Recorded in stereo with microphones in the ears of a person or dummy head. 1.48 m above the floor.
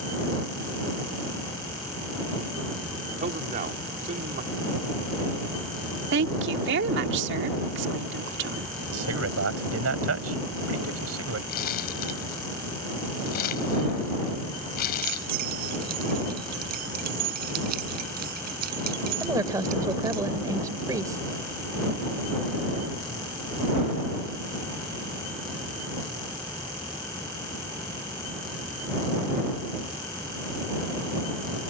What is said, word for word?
Thousands now, soon much. Thank you very much, sir, exclaimed Uncle John. The cigarette box he did not touch. Where did he get your cigarette? Similar customs were prevalent in ancient Greece.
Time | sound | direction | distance
3.2 | a man speaking | 40° right (ahead or behind) | ?
6.1 | a woman speaking | 70° right (ahead or behind) | ?
8.9 | a man speaking | 75° right (ahead or behind) | ?
11.5 | crumpling | 55° left (ahead or behind) | ?
15.0 | keys jangling | 50° right (ahead or behind) | ?
19.2 | a woman speaking | 20° right (ahead or behind) | ?